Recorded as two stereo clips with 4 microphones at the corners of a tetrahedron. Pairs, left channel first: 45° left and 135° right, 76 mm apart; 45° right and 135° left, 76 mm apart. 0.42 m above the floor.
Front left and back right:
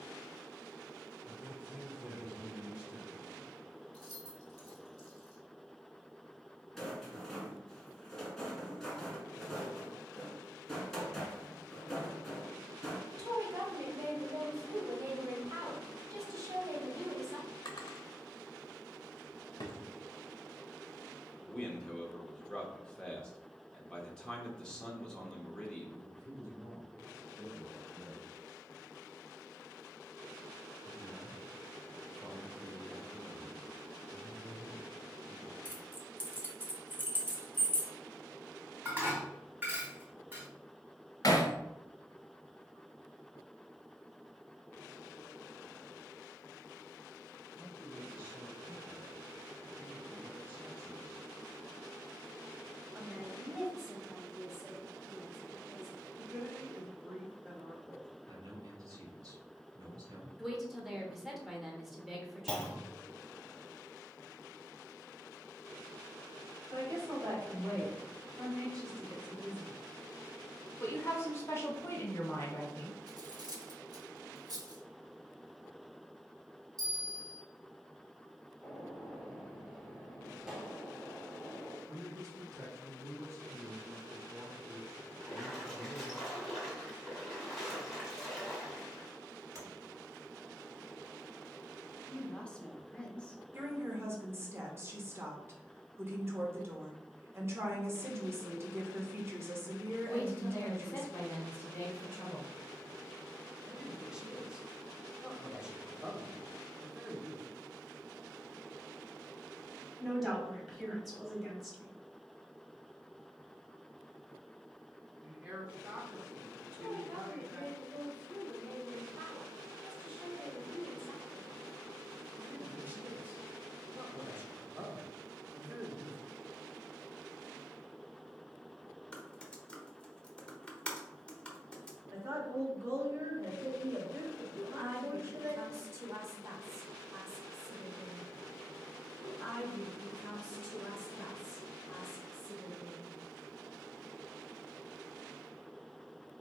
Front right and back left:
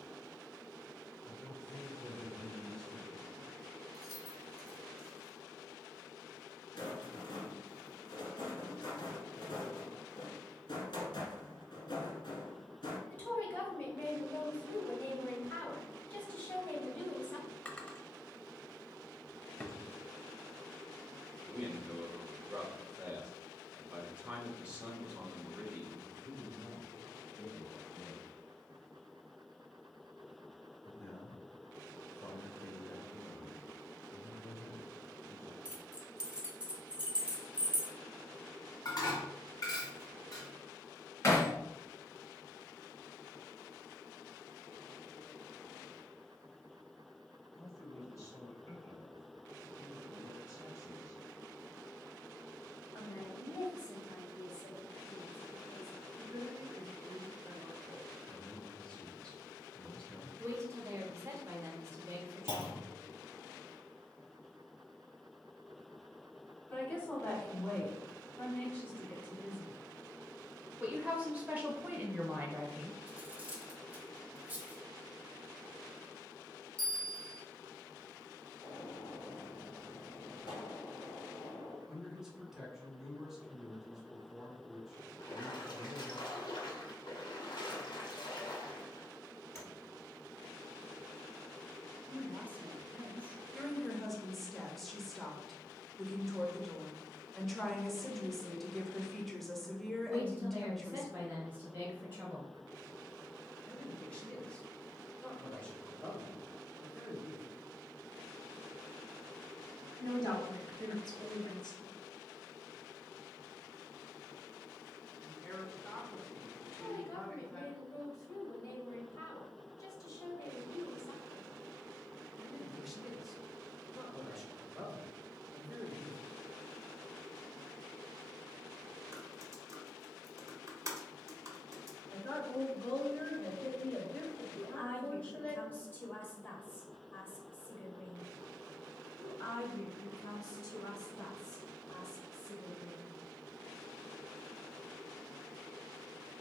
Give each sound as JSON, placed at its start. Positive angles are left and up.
{"t": 1.2, "sound": "a man speaking", "azimuth_deg": -95, "distance_m": 0.9}
{"t": 3.9, "sound": "keys jangling", "azimuth_deg": -105, "distance_m": 1.9}
{"t": 6.8, "sound": "a rattle", "azimuth_deg": -40, "distance_m": 1.3}
{"t": 13.1, "sound": "a woman speaking", "azimuth_deg": -105, "distance_m": 2.5}
{"t": 17.6, "sound": "a drawer", "azimuth_deg": 30, "distance_m": 0.7}
{"t": 21.4, "sound": "a man speaking", "azimuth_deg": 100, "distance_m": 0.7}
{"t": 26.1, "sound": "a man speaking", "azimuth_deg": -125, "distance_m": 1.8}
{"t": 30.9, "sound": "a man speaking", "azimuth_deg": -45, "distance_m": 1.1}
{"t": 35.6, "sound": "keys jangling", "azimuth_deg": -165, "distance_m": 0.9}
{"t": 38.9, "sound": "dishes clattering", "azimuth_deg": -75, "distance_m": 1.8}
{"t": 41.2, "sound": "hammering", "azimuth_deg": 10, "distance_m": 1.4}
{"t": 47.5, "sound": "a man speaking", "azimuth_deg": -75, "distance_m": 1.7}
{"t": 52.9, "sound": "a woman speaking", "azimuth_deg": -45, "distance_m": 1.7}
{"t": 56.2, "sound": "a woman speaking", "azimuth_deg": 135, "distance_m": 1.0}
{"t": 58.3, "sound": "a man speaking", "azimuth_deg": -115, "distance_m": 2.0}
{"t": 60.4, "sound": "a woman speaking", "azimuth_deg": 140, "distance_m": 1.1}
{"t": 62.5, "sound": "a clunk", "azimuth_deg": -35, "distance_m": 0.6}
{"t": 66.7, "sound": "a woman speaking", "azimuth_deg": -110, "distance_m": 2.0}
{"t": 70.8, "sound": "a woman speaking", "azimuth_deg": 75, "distance_m": 1.3}
{"t": 73.1, "sound": "cutlery clinking", "azimuth_deg": -155, "distance_m": 0.8}
{"t": 76.8, "sound": "a bell", "azimuth_deg": -110, "distance_m": 1.9}
{"t": 78.6, "sound": "a gunshot", "azimuth_deg": -55, "distance_m": 2.0}
{"t": 81.9, "sound": "a man speaking", "azimuth_deg": -140, "distance_m": 1.8}
{"t": 85.2, "sound": "a splash", "azimuth_deg": -40, "distance_m": 2.5}
{"t": 89.5, "sound": "tapping", "azimuth_deg": -95, "distance_m": 1.8}
{"t": 92.1, "sound": "a woman speaking", "azimuth_deg": 100, "distance_m": 0.8}
{"t": 93.5, "sound": "a woman speaking", "azimuth_deg": -130, "distance_m": 1.0}
{"t": 100.1, "sound": "a woman speaking", "azimuth_deg": 80, "distance_m": 1.4}
{"t": 103.7, "sound": "a man speaking", "azimuth_deg": -80, "distance_m": 1.1}
{"t": 110.0, "sound": "a woman speaking", "azimuth_deg": -45, "distance_m": 2.0}
{"t": 115.2, "sound": "a man speaking", "azimuth_deg": -105, "distance_m": 0.8}
{"t": 116.6, "sound": "a woman speaking", "azimuth_deg": -75, "distance_m": 1.8}
{"t": 122.4, "sound": "a man speaking", "azimuth_deg": -140, "distance_m": 0.9}
{"t": 129.1, "sound": "typing on a keyboard", "azimuth_deg": 115, "distance_m": 0.8}
{"t": 132.1, "sound": "a woman speaking", "azimuth_deg": -110, "distance_m": 1.3}
{"t": 134.6, "sound": "a woman speaking", "azimuth_deg": -100, "distance_m": 1.4}
{"t": 139.2, "sound": "a woman speaking", "azimuth_deg": -40, "distance_m": 1.9}